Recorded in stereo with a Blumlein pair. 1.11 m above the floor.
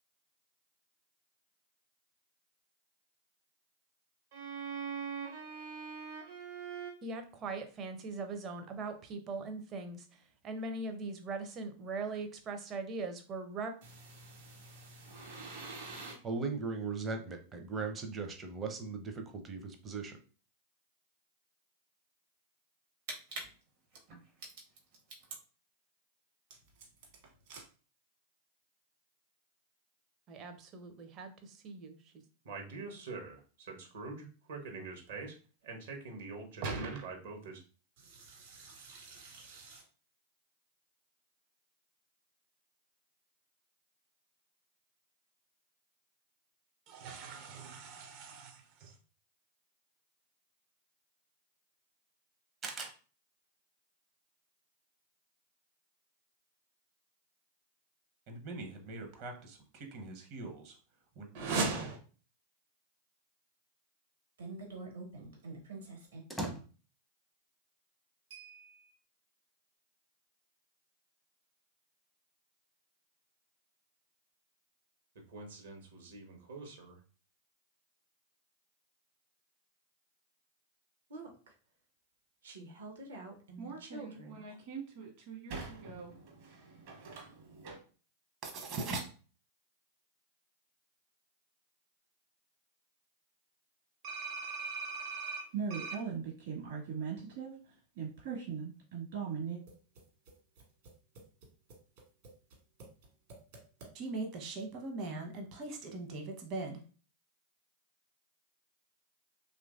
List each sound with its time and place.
4.3 s a violin: 55° right, 1.2 m
7.0 s a woman speaking: 30° right, 0.6 m
13.8 s breathing: 55° right, 1.2 m
16.2 s a man speaking: 20° right, 0.6 m
23.1 s crushing: 50° right, 0.8 m
26.5 s tape being pulled: 50° right, 1.2 m
30.3 s a woman speaking: 35° right, 0.6 m
32.5 s a man speaking: 60° right, 0.9 m
36.6 s a gunshot: 50° right, 0.7 m
38.0 s a running tap: 55° right, 1.5 m
46.9 s a toilet flushing: 40° right, 0.5 m
52.6 s a camera shutter: 20° right, 0.6 m
58.3 s a man speaking: 45° right, 0.8 m
61.4 s a whoosh: 50° right, 0.8 m
64.4 s a woman speaking: 65° right, 1.3 m
66.3 s a door slam: straight ahead, 0.5 m
68.3 s a clink: 60° right, 1.3 m
75.2 s a man speaking: 65° right, 0.9 m
81.1 s a woman speaking: 65° right, 0.8 m
83.6 s a woman speaking: 45° right, 1.1 m
85.5 s a sliding door: 50° right, 1.1 m
88.4 s writing: 35° right, 0.8 m
94.0 s typing on a keyboard: 45° right, 0.7 m
95.5 s a woman speaking: 55° right, 1.5 m
99.7 s tapping: 50° right, 1.3 m
104.0 s a woman speaking: 40° right, 0.9 m